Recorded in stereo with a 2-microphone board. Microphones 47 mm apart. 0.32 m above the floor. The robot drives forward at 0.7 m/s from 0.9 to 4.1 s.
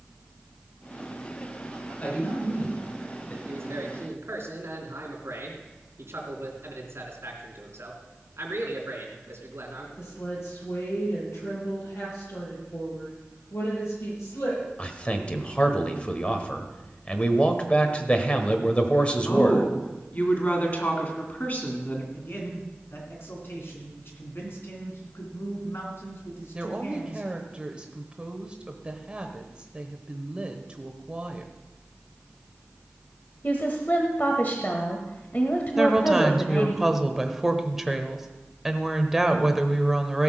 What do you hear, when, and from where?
2.0 s a man speaking: 35° left (ahead or behind), 5 m; by 3.4 s 40° left (ahead or behind), 4.5 m
3.5 s a man speaking: 70° right (ahead or behind), 3.5 m
10.0 s a woman speaking: 80° left, 7.5 m
14.8 s a man speaking: 25° left (ahead or behind), 1.3 m
19.2 s a woman speaking: 40° left (ahead or behind), 2.5 m
22.1 s a man speaking: 55° left (ahead or behind), 3.5 m
26.5 s a woman speaking: 20° right (ahead or behind), 0.9 m
33.4 s a woman speaking: 45° left (ahead or behind), 1.1 m
35.8 s a woman speaking: 5° right (ahead or behind), 1.0 m